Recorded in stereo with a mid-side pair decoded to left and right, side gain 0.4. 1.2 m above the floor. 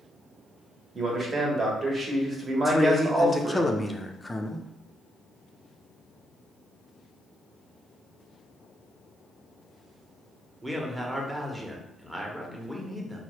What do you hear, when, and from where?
0.9 s a man speaking: 35° right, 1.0 m
2.6 s a man speaking: 15° left, 0.5 m
10.6 s a man speaking: 15° right, 0.9 m